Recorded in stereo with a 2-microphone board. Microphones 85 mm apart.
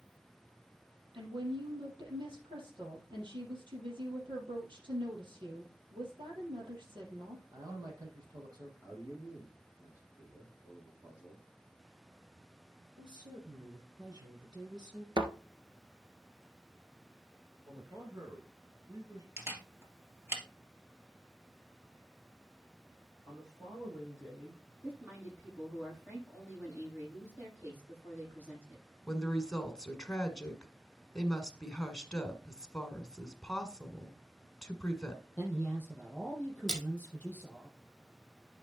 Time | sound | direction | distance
1.1 | a woman speaking | 70° right (ahead or behind) | 3.5 m
7.5 | a man speaking | 45° right (ahead or behind) | 4.5 m
8.8 | a man speaking | 20° right (ahead or behind) | 6.5 m
13.0 | a woman speaking | 55° right (ahead or behind) | 3 m
15.2 | a thud | 60° right (ahead or behind) | 1.3 m
17.7 | a man speaking | 45° right (ahead or behind) | 2.5 m
19.4 | a camera shutter | 25° right (ahead or behind) | 2.5 m
23.3 | a woman speaking | 20° right (ahead or behind) | 6.5 m
24.8 | a woman speaking | 20° right (ahead or behind) | 8 m
29.1 | a woman speaking | 10° left (ahead or behind) | 1.5 m
35.4 | a man speaking | 15° left (ahead or behind) | 5.5 m
36.7 | a splash | 5° left (ahead or behind) | 2.5 m